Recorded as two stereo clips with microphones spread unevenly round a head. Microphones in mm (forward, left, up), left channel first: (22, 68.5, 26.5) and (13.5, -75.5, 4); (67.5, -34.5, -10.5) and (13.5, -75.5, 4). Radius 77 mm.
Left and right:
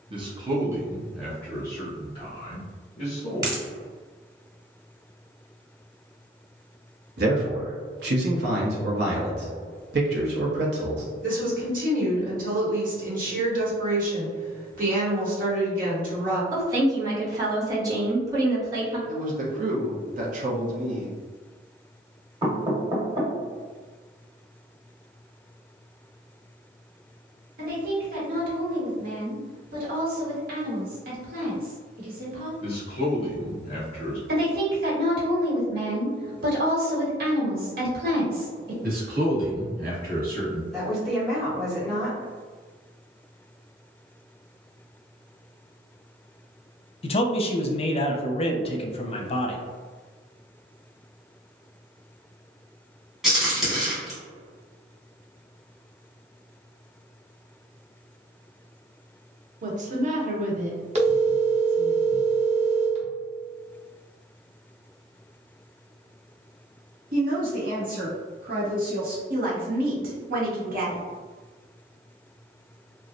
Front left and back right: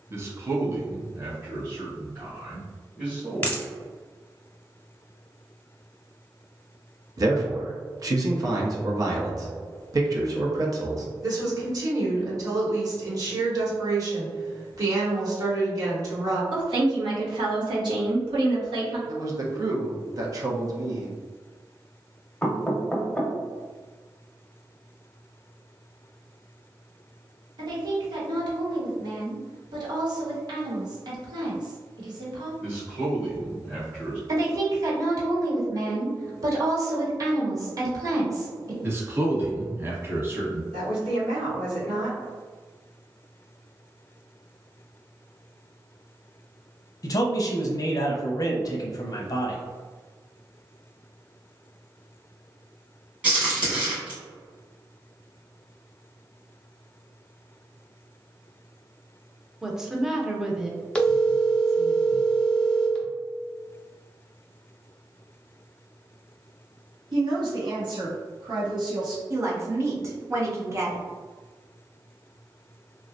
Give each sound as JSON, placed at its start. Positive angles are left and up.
{"t": 0.1, "sound": "a man speaking", "azimuth_deg": -95, "distance_m": 0.8}
{"t": 3.4, "sound": "a dropped coin", "azimuth_deg": -30, "distance_m": 1.3}
{"t": 7.2, "sound": "a man speaking", "azimuth_deg": -110, "distance_m": 0.9}
{"t": 11.2, "sound": "a woman speaking", "azimuth_deg": -110, "distance_m": 1.4}
{"t": 16.5, "sound": "a woman speaking", "azimuth_deg": -155, "distance_m": 1.0}
{"t": 19.1, "sound": "a man speaking", "azimuth_deg": -105, "distance_m": 0.9}
{"t": 22.4, "sound": "knocking", "azimuth_deg": -35, "distance_m": 0.9}
{"t": 27.6, "sound": "a woman speaking", "azimuth_deg": -125, "distance_m": 1.2}
{"t": 32.6, "sound": "a man speaking", "azimuth_deg": 135, "distance_m": 1.0}
{"t": 34.3, "sound": "a woman speaking", "azimuth_deg": -105, "distance_m": 1.5}
{"t": 38.8, "sound": "a man speaking", "azimuth_deg": -85, "distance_m": 1.4}
{"t": 40.7, "sound": "a woman speaking", "azimuth_deg": 180, "distance_m": 1.7}
{"t": 47.0, "sound": "a man speaking", "azimuth_deg": 35, "distance_m": 0.6}
{"t": 53.2, "sound": "a crack", "azimuth_deg": 170, "distance_m": 1.3}
{"t": 59.6, "sound": "a woman speaking", "azimuth_deg": -60, "distance_m": 0.8}
{"t": 61.0, "sound": "a phone ringing", "azimuth_deg": -50, "distance_m": 0.8}
{"t": 67.1, "sound": "a woman speaking", "azimuth_deg": -125, "distance_m": 1.4}
{"t": 69.3, "sound": "a woman speaking", "azimuth_deg": -95, "distance_m": 1.1}